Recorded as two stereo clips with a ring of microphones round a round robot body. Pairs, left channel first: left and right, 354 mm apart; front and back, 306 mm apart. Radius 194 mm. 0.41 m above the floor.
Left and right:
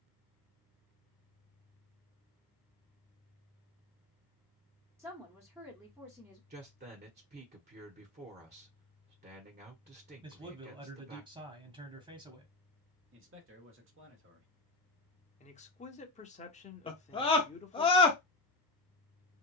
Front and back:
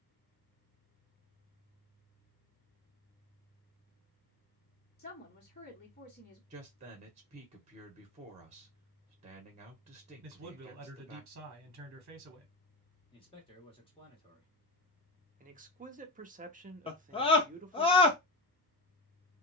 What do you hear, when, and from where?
5.0 s a woman speaking: 10° right, 1.3 m
6.5 s a man speaking: 130° right, 1.0 m
10.2 s a man speaking: 160° right, 1.0 m
13.1 s a man speaking: 60° right, 1.1 m
15.4 s a man speaking: 140° left, 0.9 m
16.9 s a scream: 40° left, 0.8 m